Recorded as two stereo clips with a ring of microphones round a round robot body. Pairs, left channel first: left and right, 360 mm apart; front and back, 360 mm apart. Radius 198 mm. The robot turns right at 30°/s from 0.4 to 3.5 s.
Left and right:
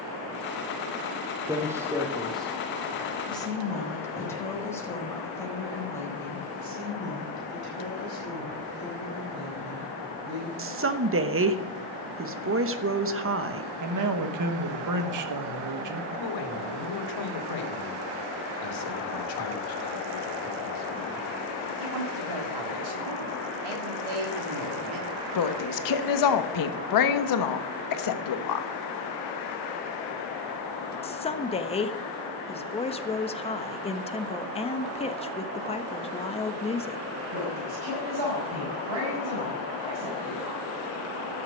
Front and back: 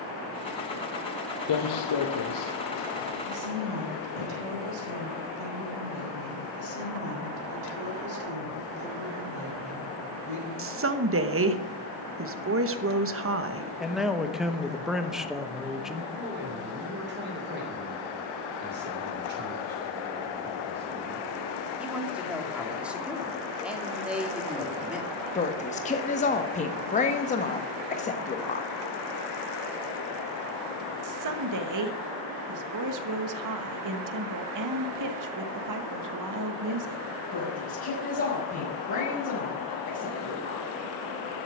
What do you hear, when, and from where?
1.5 s footsteps: 10° right, 1.2 m; by 4.3 s 25° left, 3 m
3.3 s a woman speaking: 165° left, 4.5 m; by 6.5 s 175° left, 4.5 m
6.6 s a woman speaking: 50° right, 6.5 m
10.6 s a woman speaking: 135° right, 1.1 m
13.8 s a man speaking: 90° right, 1.3 m
16.1 s a man speaking: 115° left, 3 m
21.8 s a man speaking: 95° right, 2.5 m
25.4 s a woman speaking: 70° left, 1.3 m
31.0 s a woman speaking: 160° left, 1.3 m
37.3 s a woman speaking: 45° right, 6 m